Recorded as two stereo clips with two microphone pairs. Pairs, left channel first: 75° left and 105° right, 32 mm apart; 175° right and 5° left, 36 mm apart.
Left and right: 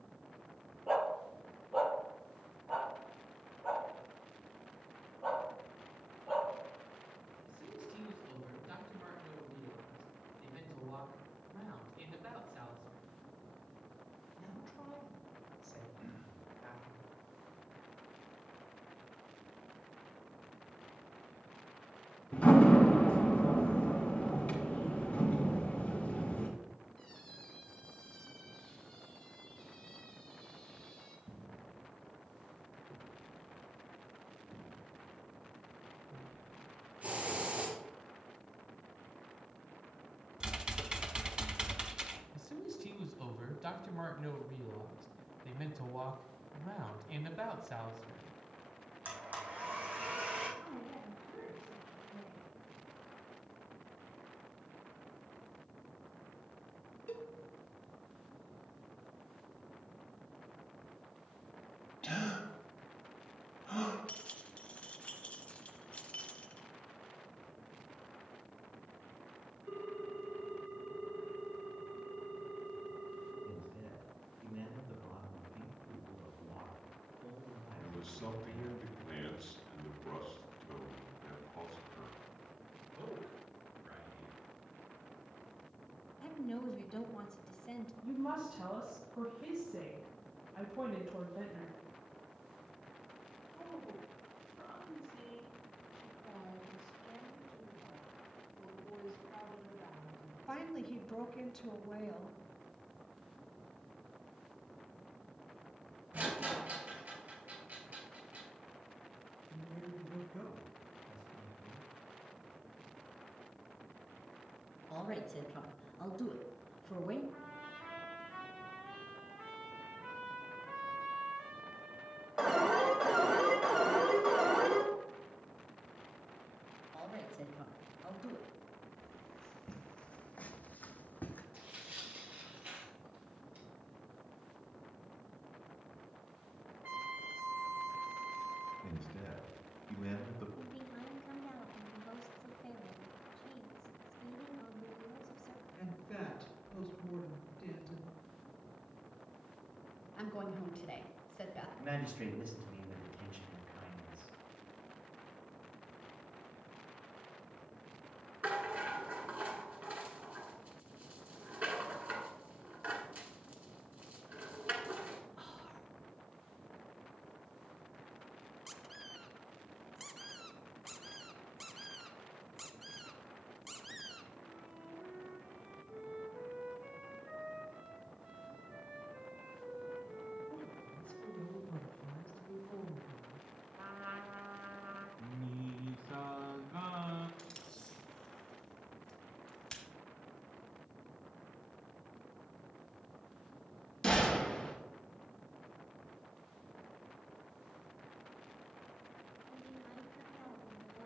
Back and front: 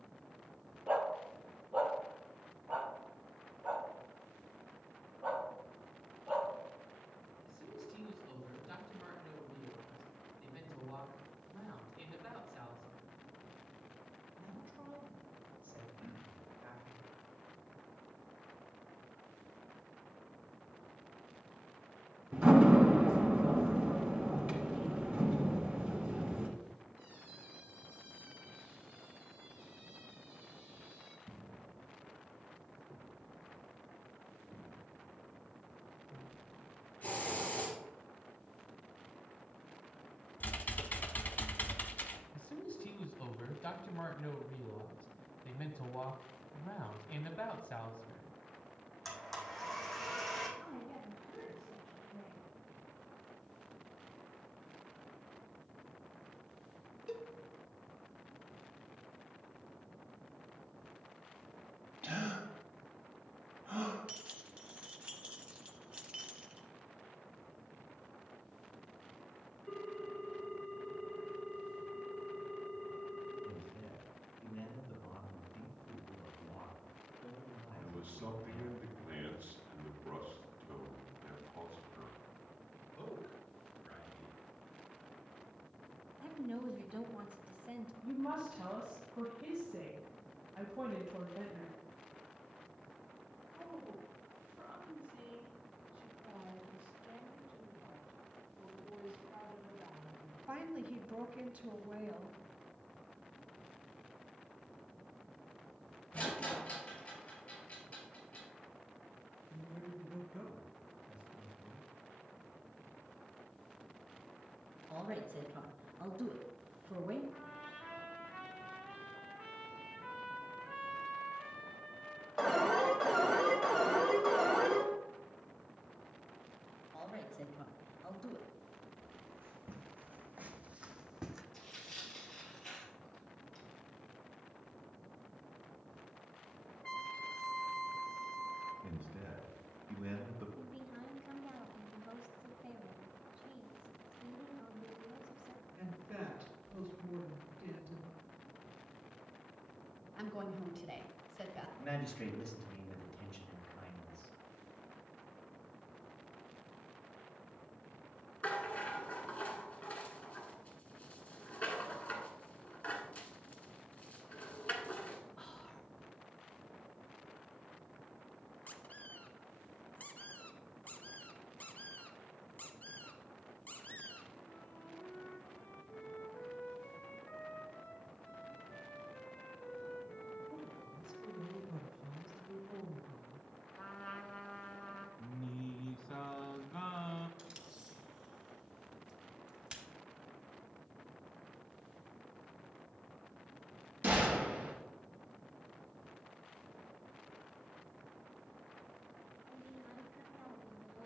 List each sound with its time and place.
0.9 s a dog barking: 35° right, 1.3 m; by 6.5 s 40° right, 6.5 m
7.5 s a man speaking: 70° right, 3.5 m
14.4 s a woman speaking: 20° right, 4.5 m
16.0 s throat clearing: 30° right, 4 m
22.3 s a door slam: 40° left, 2 m
27.0 s a squeak: 5° left, 2.5 m
31.3 s footsteps: 70° right, 1.5 m; by 36.9 s 40° right, 6 m
37.0 s a hiss: 140° right, 4.5 m
40.4 s typing on a keyboard: 160° right, 0.8 m
42.3 s a man speaking: 170° right, 1.2 m
49.0 s a blender: 85° right, 2.5 m
50.6 s a woman speaking: 90° right, 2.5 m
57.1 s a cowbell: 75° left, 0.7 m
62.0 s a gasp: 10° left, 4 m
64.1 s keys jangling: 50° left, 0.9 m
69.7 s a ringtone: 115° right, 2.5 m
73.5 s a man speaking: 135° right, 5 m
77.8 s a man speaking: 10° right, 3.5 m
83.0 s a man speaking: 125° right, 3 m
86.2 s a woman speaking: 20° left, 1.2 m
88.0 s a woman speaking: 50° right, 1.8 m
93.5 s a woman speaking: 40° right, 4 m
100.5 s a woman speaking: 5° left, 1.4 m
106.1 s a rattle: 120° right, 5.5 m
109.5 s a man speaking: 40° right, 1.9 m
114.9 s a woman speaking: 10° right, 2.5 m
117.3 s a trumpet: 65° right, 4.5 m
122.4 s an alarm: 85° right, 1.5 m
126.9 s a woman speaking: 125° right, 1.0 m
129.0 s footsteps: 5° left, 1.2 m; by 131.4 s 85° left, 0.8 m
131.5 s tearing paper: 95° right, 3 m
136.8 s a trumpet: 105° right, 2.0 m
138.8 s a man speaking: 5° left, 2.0 m
140.6 s a woman speaking: 15° left, 1.5 m
145.8 s a woman speaking: straight ahead, 4 m
150.2 s a woman speaking: 85° left, 1.3 m
151.8 s a man speaking: 95° right, 3.5 m
158.4 s a rattle: 130° right, 1.5 m
165.4 s whispering: 145° right, 0.9 m
168.7 s a squeak: 175° left, 0.8 m
174.4 s a flute: 135° right, 1.6 m
180.5 s a woman speaking: 65° left, 1.4 m
183.8 s a trumpet: 110° right, 1.0 m
185.2 s singing: 110° right, 0.6 m
187.4 s tape being pulled: 30° left, 1.6 m
194.0 s a gunshot: 5° left, 3 m
199.5 s a woman speaking: 15° right, 4 m